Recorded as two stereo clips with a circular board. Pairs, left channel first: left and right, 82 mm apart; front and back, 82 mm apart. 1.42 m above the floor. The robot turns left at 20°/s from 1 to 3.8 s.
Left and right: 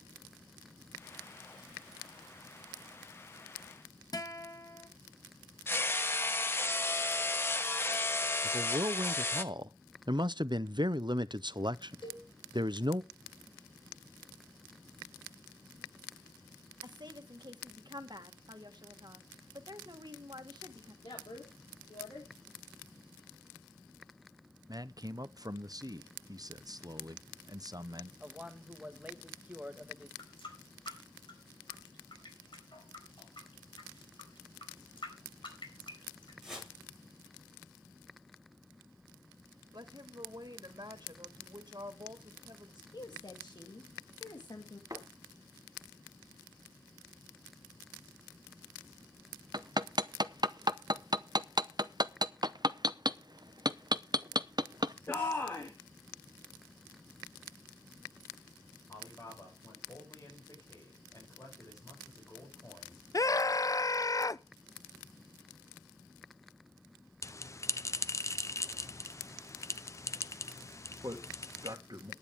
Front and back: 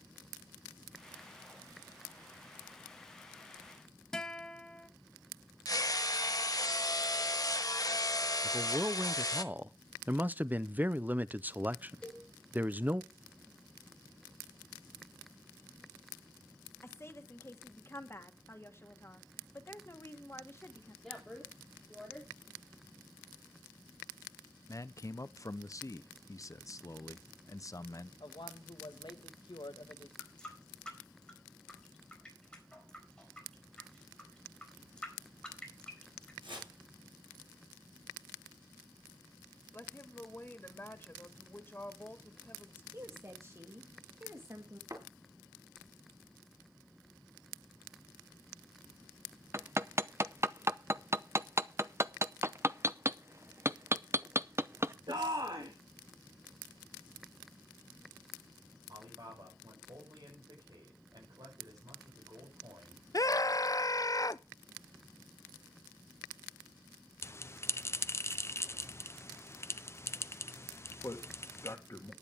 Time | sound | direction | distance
4.1 | a guitar | 80° left | 0.9 m
5.7 | hammering | 30° left | 1.0 m
8.4 | a man speaking | 115° right | 0.6 m
12.0 | a cowbell | 75° left | 3 m
16.8 | a woman speaking | 60° right | 1.6 m
21.0 | a woman speaking | 85° left | 3.5 m
24.7 | a man speaking | 50° right | 0.5 m
28.2 | a man speaking | 20° right | 1.5 m
30.2 | a running tap | 80° left | 4.5 m
36.4 | a whoosh | 175° right | 7 m
39.7 | a woman speaking | 65° right | 1.9 m
42.9 | a woman speaking | 120° left | 2.0 m
44.9 | a thud | 140° right | 4.5 m
49.5 | hammering | 125° right | 0.6 m
55.1 | a shout | 150° left | 2.5 m
58.9 | a man speaking | 145° left | 7 m
63.1 | a scream | 45° left | 0.6 m
67.2 | a bell | 50° left | 0.6 m
71.0 | a man speaking | 50° right | 1.5 m